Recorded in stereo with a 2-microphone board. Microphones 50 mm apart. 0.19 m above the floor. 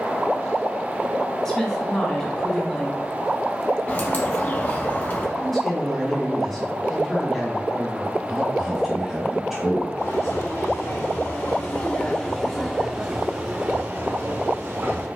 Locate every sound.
1.4 s a woman speaking: 10° left (ahead or behind), 1.1 m
3.9 s a bird: 35° left (ahead or behind), 0.6 m
5.4 s a man speaking: 5° left (ahead or behind), 1.2 m
8.3 s a man speaking: 10° right (ahead or behind), 1.7 m
10.0 s footsteps: 75° left (ahead or behind), 1.5 m; by 15.1 s 55° right (ahead or behind), 1.7 m